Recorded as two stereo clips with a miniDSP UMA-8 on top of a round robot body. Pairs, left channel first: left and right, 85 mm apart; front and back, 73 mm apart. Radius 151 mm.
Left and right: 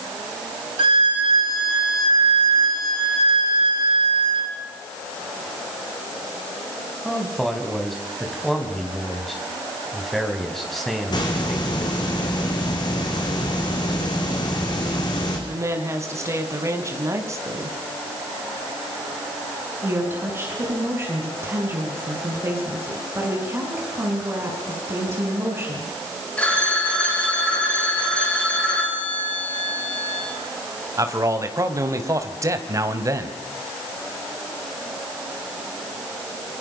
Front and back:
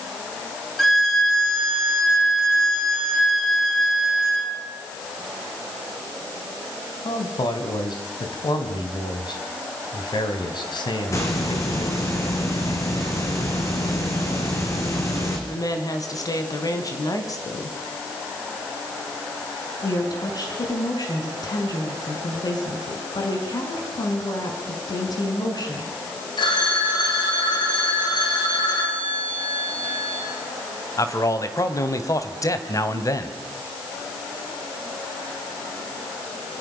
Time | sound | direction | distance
0.8 | a violin | 85° right | 7.5 m
7.0 | a man speaking | straight ahead | 4.5 m
11.1 | a hiss | 50° left | 5 m
15.5 | a woman speaking | 35° right | 4 m
19.8 | a woman speaking | 30° right | 6.5 m
26.4 | a phone ringing | 10° left | 7 m
31.0 | a man speaking | 40° right | 2.5 m